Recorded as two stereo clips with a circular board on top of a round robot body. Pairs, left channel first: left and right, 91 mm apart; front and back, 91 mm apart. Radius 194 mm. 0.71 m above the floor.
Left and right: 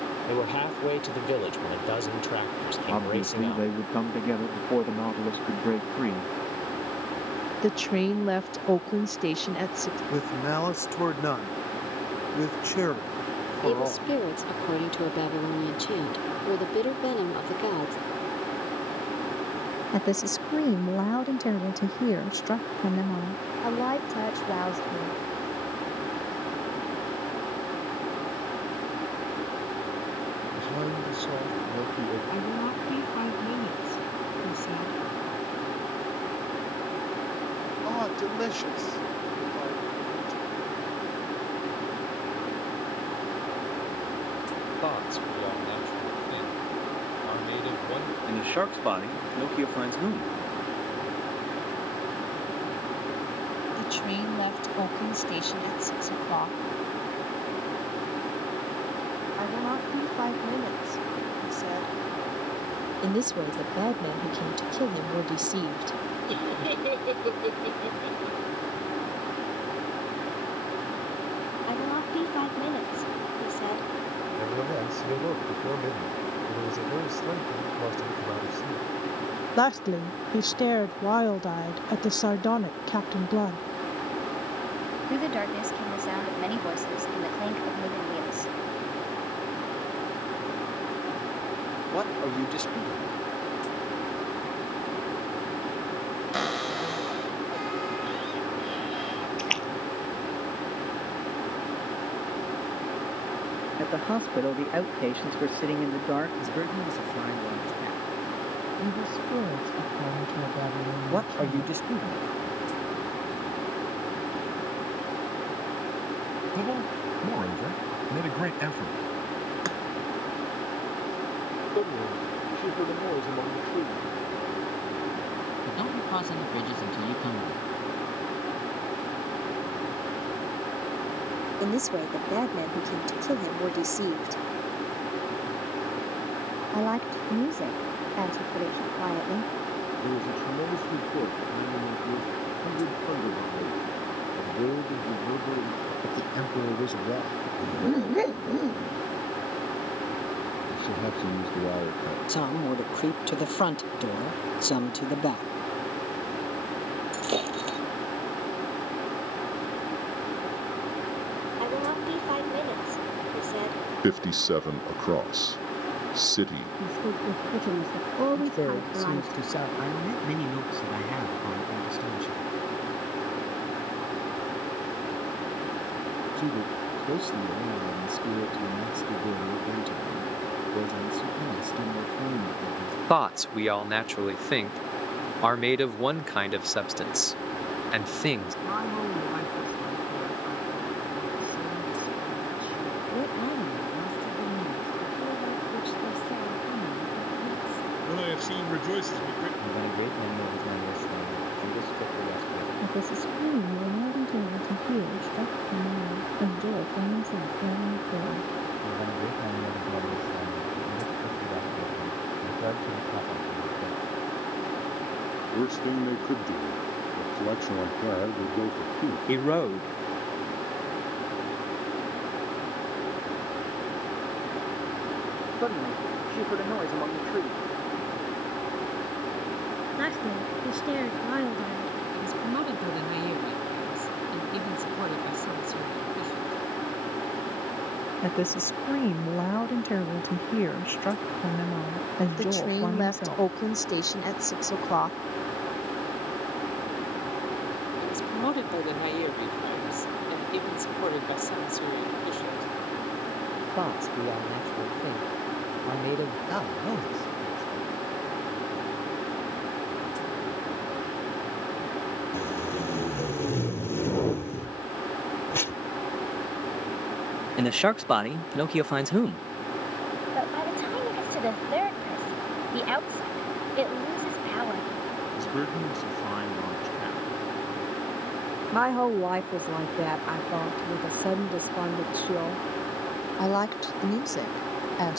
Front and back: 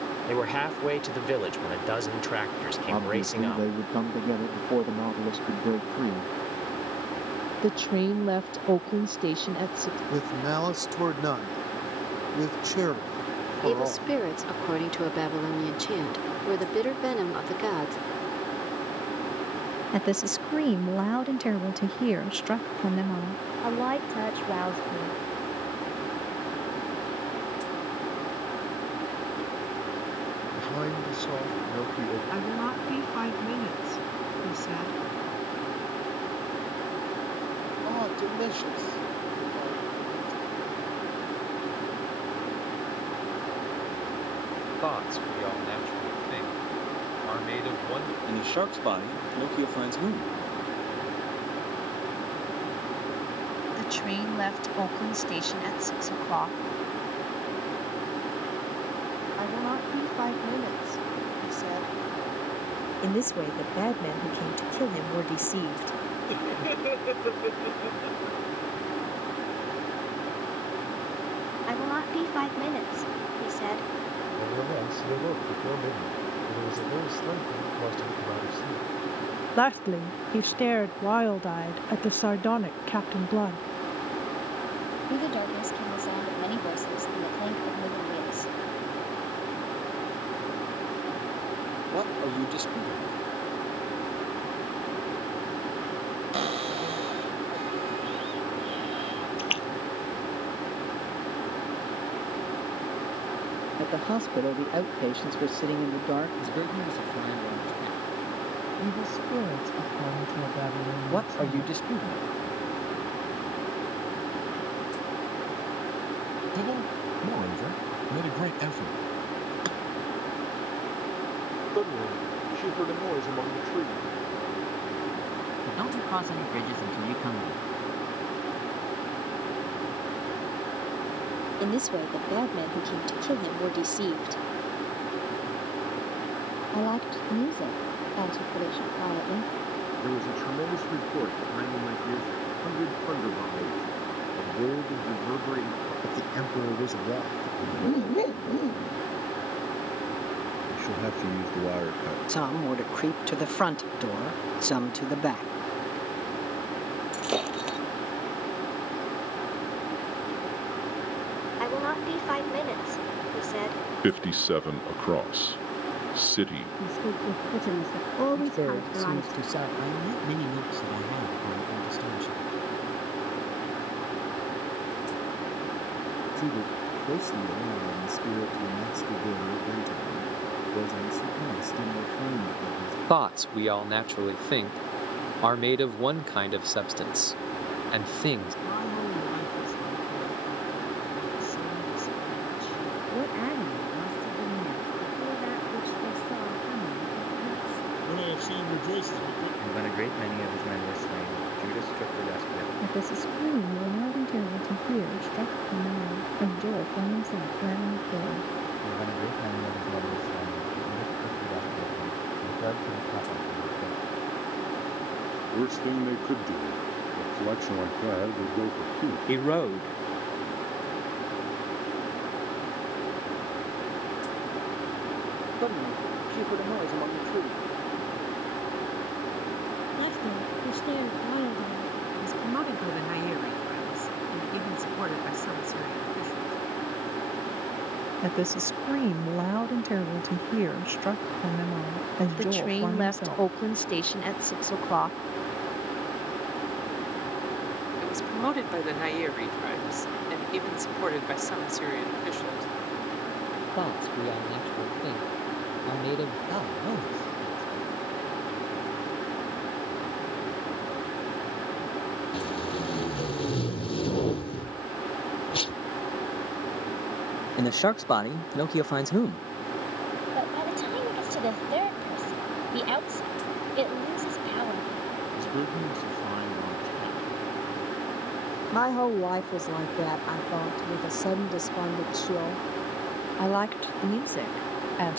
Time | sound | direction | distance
0.3 | a man speaking | 90° left | ?
2.9 | a man speaking | 160° left | ?
7.6 | a woman speaking | 175° left | ?
10.1 | a man speaking | 145° left | ?
13.6 | a woman speaking | 95° left | ?
19.9 | a woman speaking | 100° left | ?
23.6 | a woman speaking | 120° left | ?
30.6 | a man speaking | 80° right | ?
32.3 | a woman speaking | 95° left | ?
37.9 | a man speaking | straight behind | ?
44.8 | a man speaking | 80° left | ?
48.3 | a man speaking | 160° right | ?
53.8 | a woman speaking | 85° left | ?
59.4 | a woman speaking | 135° right | ?
63.0 | a woman speaking | 60° right | ?
66.3 | laughter | 65° right | ?
71.7 | a woman speaking | 95° left | ?
74.4 | a man speaking | 145° right | ?
79.6 | a woman speaking | 65° left | ?
85.1 | a woman speaking | 10° right | ?
91.9 | a man speaking | 170° left | ?
96.3 | a cupboard door | straight behind | ?
99.4 | a splash | 10° left | ?
103.8 | a man speaking | 165° right | ?
106.4 | a man speaking | 145° right | ?
108.8 | a woman speaking | 120° right | ?
111.1 | a man speaking | 55° right | ?
116.5 | a man speaking | 160° right | ?
119.7 | chopping | 140° right | ?
121.8 | a man speaking | 90° left | ?
125.7 | a man speaking | 110° left | ?
131.6 | a woman speaking | 145° right | ?
136.7 | a woman speaking | 25° right | ?
140.0 | a man speaking | 85° left | ?
146.0 | a man speaking | 50° left | ?
147.6 | a dog barking | 5° right | ?
150.7 | a man speaking | 120° left | ?
152.3 | a man speaking | 80° left | ?
157.1 | breaking glass | 100° right | ?
161.6 | a woman speaking | 85° right | ?
164.0 | a man speaking | 115° right | ?
166.8 | a woman speaking | 50° right | ?
168.3 | a man speaking | 135° left | ?
169.8 | a man speaking | 170° right | ?
176.4 | a man speaking | 60° right | ?
183.1 | a man speaking | 175° right | ?
188.6 | a woman speaking | 15° right | ?
193.1 | a woman speaking | 110° left | ?
198.1 | a man speaking | 5° left | ?
199.6 | a man speaking | 90° left | ?
202.8 | a woman speaking | 90° right | ?
208.8 | a man speaking | 50° right | ?
215.5 | a man speaking | 135° left | ?
219.3 | a man speaking | 45° left | ?
225.6 | a man speaking | 170° right | ?
230.0 | a woman speaking | 10° right | ?
232.1 | a woman speaking | 115° right | ?
238.2 | a woman speaking | 135° left | ?
242.4 | a woman speaking | 70° left | ?
248.0 | a woman speaking | 90° left | ?
253.8 | a man speaking | 30° right | ?
256.5 | a man speaking | 175° right | ?
262.3 | tape being pulled | 25° left | ?
267.6 | a man speaking | 15° right | ?
270.4 | a woman speaking | 165° right | ?
275.4 | a man speaking | straight behind | ?
278.7 | a woman speaking | 20° right | ?
283.4 | a woman speaking | 65° left | ?